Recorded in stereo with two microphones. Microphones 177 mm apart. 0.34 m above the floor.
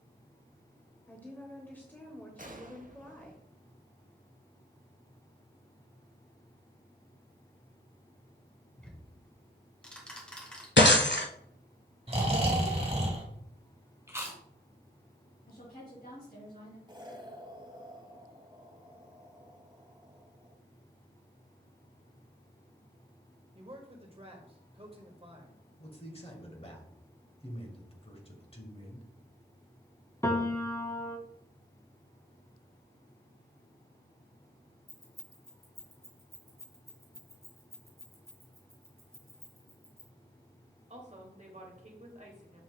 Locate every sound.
1.1 s a woman speaking: 10° left (ahead or behind), 1.0 m
2.4 s a gunshot: 45° right (ahead or behind), 0.6 m
8.8 s ticking: 5° left (ahead or behind), 2.0 m
10.8 s breaking glass: 75° left (ahead or behind), 0.9 m
12.1 s snoring: 35° right (ahead or behind), 1.7 m
14.1 s chewing: 15° right (ahead or behind), 1.4 m
15.5 s a woman speaking: 50° left (ahead or behind), 4.5 m
16.9 s an explosion: 25° right (ahead or behind), 1.2 m
23.6 s a man speaking: 30° right (ahead or behind), 1.3 m
25.8 s a man speaking: 35° left (ahead or behind), 1.6 m
30.2 s a piano: 15° left (ahead or behind), 0.8 m
34.9 s keys jangling: 20° right (ahead or behind), 3 m
40.9 s a woman speaking: 40° right (ahead or behind), 1.6 m